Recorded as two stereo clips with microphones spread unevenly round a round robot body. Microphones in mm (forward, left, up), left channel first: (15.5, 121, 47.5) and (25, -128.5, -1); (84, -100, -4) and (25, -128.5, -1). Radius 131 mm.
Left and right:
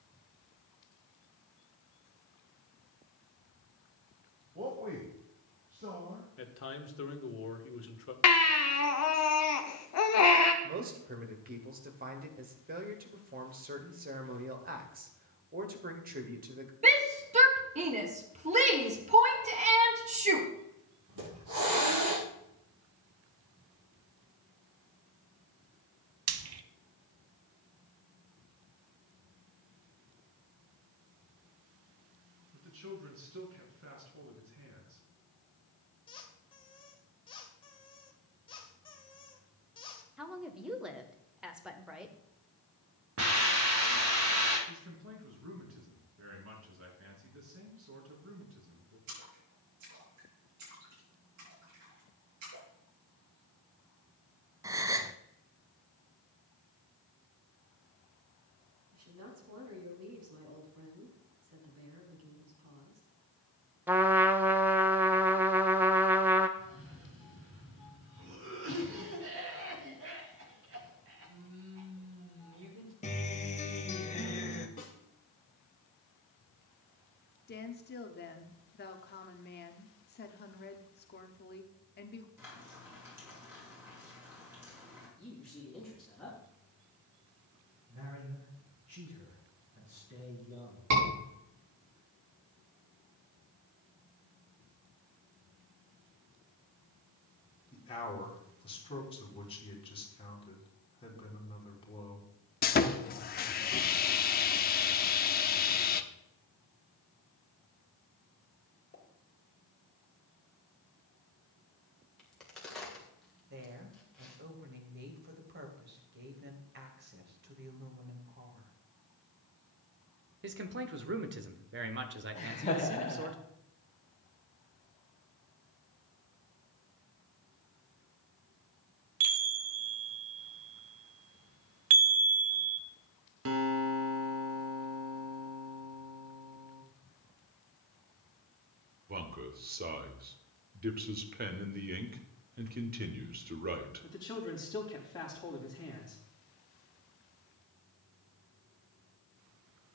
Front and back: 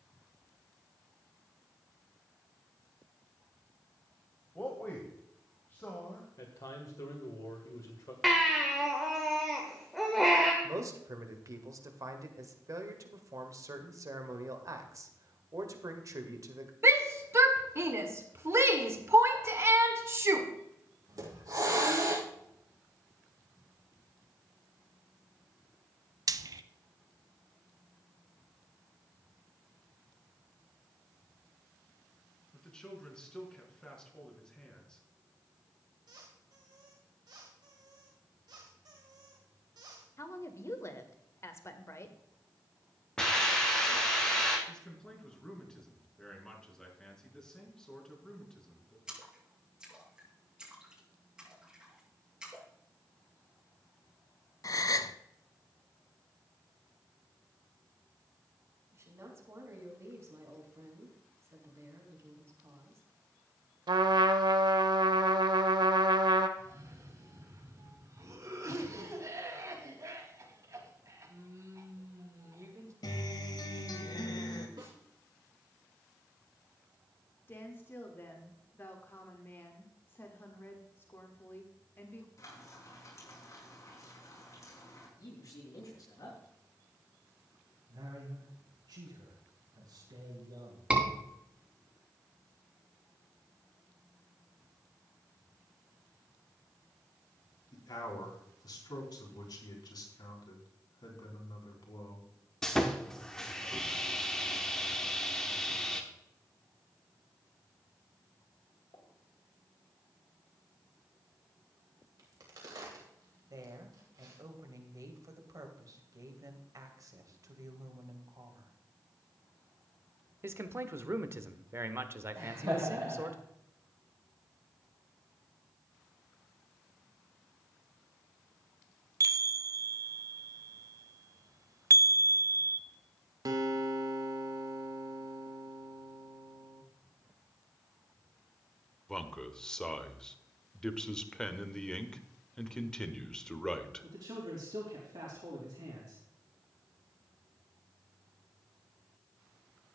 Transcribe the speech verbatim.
What we saw. At times during the war, he was entrusted. Most primitive peoples defined it as failure to perform certain ceremonial acts, or to bring tribute to the... Mister Penis, please point and shoot! But the children still kept fast hold of its hands. How long have you lived? Asked Button-Bright. His complaint was rheumatism, very much as I fancied the same sort of rheumatism. You should not squander your leaves, my old friend, said the bear, licking his paws. Stand still, then, thou common man, said Hunred scornfully, and be... You seem interested, huh? Marry her, cheat her, and stay young. The hour, the strokes of which he had just counted, had been another blow. There, an opening made for the purpose gave them access to the aluminum car. His complaint was rheumatism, very much as I fancied the same sort. Vanka sighs, dips his pen in the ink, and continues to write. But the children still kept fast hold of his hands.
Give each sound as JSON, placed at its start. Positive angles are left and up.
{"t": 4.5, "sound": "a man speaking", "azimuth_deg": -35, "distance_m": 2.5}
{"t": 6.4, "sound": "a man speaking", "azimuth_deg": 55, "distance_m": 1.8}
{"t": 8.2, "sound": "a baby crying", "azimuth_deg": 115, "distance_m": 1.0}
{"t": 10.6, "sound": "a man speaking", "azimuth_deg": -130, "distance_m": 2.0}
{"t": 16.8, "sound": "a shout", "azimuth_deg": -125, "distance_m": 1.9}
{"t": 21.1, "sound": "a hiss", "azimuth_deg": -125, "distance_m": 4.5}
{"t": 26.3, "sound": "frying", "azimuth_deg": -130, "distance_m": 0.7}
{"t": 32.5, "sound": "a man speaking", "azimuth_deg": -50, "distance_m": 4.5}
{"t": 36.1, "sound": "a squeak", "azimuth_deg": 165, "distance_m": 1.5}
{"t": 40.2, "sound": "a woman speaking", "azimuth_deg": -10, "distance_m": 1.8}
{"t": 43.2, "sound": "a hiss", "azimuth_deg": -55, "distance_m": 5.0}
{"t": 44.7, "sound": "a man speaking", "azimuth_deg": -55, "distance_m": 5.0}
{"t": 49.1, "sound": "a splash", "azimuth_deg": -75, "distance_m": 6.5}
{"t": 54.6, "sound": "a gasp", "azimuth_deg": -5, "distance_m": 0.8}
{"t": 58.9, "sound": "a woman speaking", "azimuth_deg": -110, "distance_m": 4.5}
{"t": 63.9, "sound": "a trumpet", "azimuth_deg": -170, "distance_m": 0.6}
{"t": 66.6, "sound": "a cough", "azimuth_deg": -120, "distance_m": 4.0}
{"t": 73.0, "sound": "a guitar", "azimuth_deg": 25, "distance_m": 1.5}
{"t": 74.8, "sound": "a snare drum", "azimuth_deg": 155, "distance_m": 3.5}
{"t": 77.5, "sound": "a woman speaking", "azimuth_deg": 55, "distance_m": 1.4}
{"t": 82.4, "sound": "frying", "azimuth_deg": -10, "distance_m": 5.5}
{"t": 85.2, "sound": "a man speaking", "azimuth_deg": 0, "distance_m": 6.0}
{"t": 87.9, "sound": "a man speaking", "azimuth_deg": -150, "distance_m": 4.0}
{"t": 90.9, "sound": "a scream", "azimuth_deg": -80, "distance_m": 7.0}
{"t": 97.7, "sound": "a man speaking", "azimuth_deg": 20, "distance_m": 4.0}
{"t": 102.6, "sound": "sawing", "azimuth_deg": 90, "distance_m": 0.8}
{"t": 108.9, "sound": "a pop", "azimuth_deg": 40, "distance_m": 2.5}
{"t": 112.2, "sound": "a crack", "azimuth_deg": -175, "distance_m": 3.0}
{"t": 113.5, "sound": "a woman speaking", "azimuth_deg": -130, "distance_m": 2.5}
{"t": 120.4, "sound": "a man speaking", "azimuth_deg": -110, "distance_m": 1.2}
{"t": 122.3, "sound": "laughter", "azimuth_deg": 160, "distance_m": 2.0}
{"t": 129.2, "sound": "a chime", "azimuth_deg": -120, "distance_m": 0.9}
{"t": 133.4, "sound": "a guitar", "azimuth_deg": -130, "distance_m": 1.6}
{"t": 139.1, "sound": "a man speaking", "azimuth_deg": -50, "distance_m": 1.5}
{"t": 144.0, "sound": "a man speaking", "azimuth_deg": 170, "distance_m": 4.0}